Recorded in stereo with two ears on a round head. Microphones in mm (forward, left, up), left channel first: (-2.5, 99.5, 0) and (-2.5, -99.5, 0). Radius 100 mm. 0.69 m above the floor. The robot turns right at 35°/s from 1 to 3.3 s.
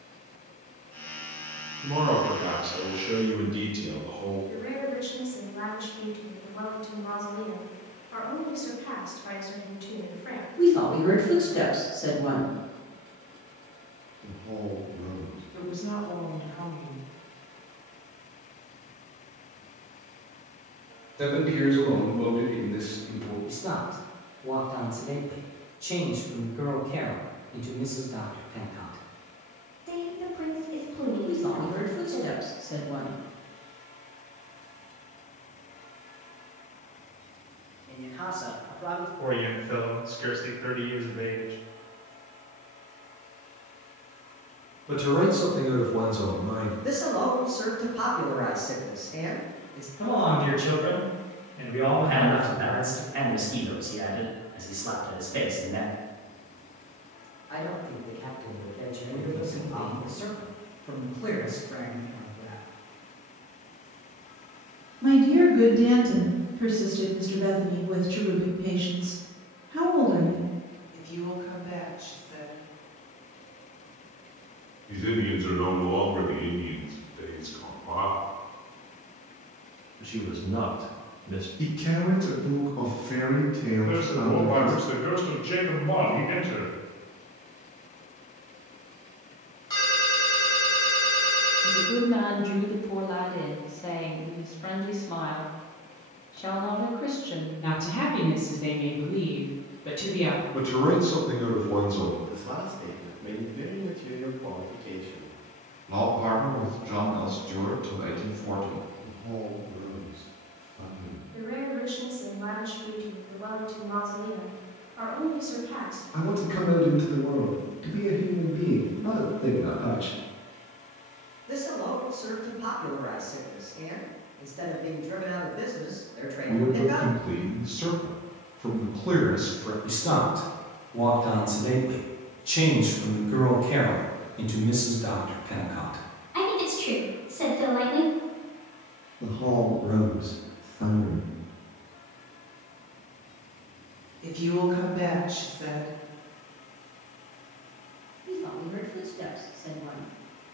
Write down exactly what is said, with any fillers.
Tomorrow, perhaps, I will show you in detail the whole. The rare richness and lavish beauty of the Wellington mausoleum are only surpassed by a certain tomb in France. We thought we heard footsteps, said one. The hall rose. It was not long in coming. Seven peers alone voted in this important. We stopped, walked on sedately, changed from the girl Carol into Missus Doctor Pencott. Say the prince is pluming We thought we heard footsteps, said one. In Yakasa, a province. Poor young fellow, scarcely thirty years of age. But to write something out of one's own mind. This alone will serve to popularize syphilis, and it's. Come along, dear children. And we all had enough of bats and mosquitoes, he added, as he slapped at his face and neck. I don't think the captain would venture anything so awful. The circle from the clearest fragment of that. My dear good Danton, persisted Mister Bethany with cherubic patience. How old are you? If you will come back, she said. These Indians are no longer the Indians of days gone by. She was not Miss. He carried a book of fairy tales. There's the door by which the ghost of Jacob Marley entered. The good man drew the poor lad in, saying with his friendly smile, "Shall not a Christian..." Not to happiness, as they may believe, but to the up. But to write something out of one's own. This last statement made a very material qualification. Law partner with John L. Stewart till eighteen forty. The hall rose. The rare richness and lavish beauty of the Wellington mausoleum are only surpassed. I want to come out into the world, to be a human being, not a thing in a hutch. This alone will serve to popularize syphilis, and instead of being driven out of business, they're trained to pick up. Completing the circle from the clearest. Fra- we stopped, walked on sedately, changed from the girl Carol into Missus Doctor Pencott. I think it's true, said Phil lightly. The hall rose, thundering. If you will come back, she said. We thought we heard footsteps, said one.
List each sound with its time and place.
1.8 s a man speaking: 20° right (ahead or behind), 0.6 m; by 4.4 s 25° right (ahead or behind), 0.6 m
4.5 s a woman speaking: 45° left (ahead or behind), 0.7 m
10.6 s a woman speaking: 20° left (ahead or behind), 1.3 m
14.2 s a man speaking: 45° right (ahead or behind), 0.8 m
15.5 s a woman speaking: 20° left (ahead or behind), 1.3 m
21.2 s a man speaking: centre (ahead or behind), 1.9 m
23.4 s a man speaking: 5° left (ahead or behind), 1.6 m
29.9 s a woman speaking: 20° left (ahead or behind), 1.3 m
31.2 s a woman speaking: 15° left (ahead or behind), 0.5 m
37.9 s a man speaking: 5° left (ahead or behind), 1.0 m
39.2 s a man speaking: 20° left (ahead or behind), 1.7 m
44.9 s a man speaking: 5° right (ahead or behind), 1.8 m
46.8 s a man speaking: centre (ahead or behind), 0.6 m
50.0 s a man speaking: 35° left (ahead or behind), 0.9 m
52.0 s a man speaking: 40° right (ahead or behind), 1.2 m
57.5 s a woman speaking: 25° left (ahead or behind), 0.9 m
59.1 s a man speaking: 15° left (ahead or behind), 0.8 m
65.0 s a woman speaking: 20° right (ahead or behind), 1.1 m
70.9 s a woman speaking: 30° left (ahead or behind), 1.1 m
74.9 s a man speaking: 20° left (ahead or behind), 1.3 m
80.0 s a man speaking: 20° left (ahead or behind), 1.6 m
81.6 s a man speaking: 20° left (ahead or behind), 0.7 m
83.8 s a man speaking: 25° left (ahead or behind), 0.8 m
89.7 s a ringtone: 15° left (ahead or behind), 0.9 m
91.6 s a woman speaking: 15° left (ahead or behind), 0.6 m
97.6 s a woman speaking: 25° left (ahead or behind), 0.6 m
100.5 s a man speaking: 15° left (ahead or behind), 0.7 m
102.2 s a man speaking: 25° right (ahead or behind), 0.7 m
105.9 s a man speaking: 20° right (ahead or behind), 1.6 m
109.0 s a man speaking: 45° right (ahead or behind), 1.2 m
111.3 s a woman speaking: 20° right (ahead or behind), 1.4 m
116.1 s a man speaking: 30° left (ahead or behind), 0.9 m
121.5 s a man speaking: 30° right (ahead or behind), 0.7 m
126.5 s a man speaking: 5° right (ahead or behind), 0.6 m
129.8 s a man speaking: 25° left (ahead or behind), 0.7 m
136.3 s a woman speaking: 15° left (ahead or behind), 1.7 m
139.2 s a man speaking: 40° left (ahead or behind), 1.0 m
144.2 s a woman speaking: 40° right (ahead or behind), 1.0 m
148.2 s a woman speaking: 25° right (ahead or behind), 1.2 m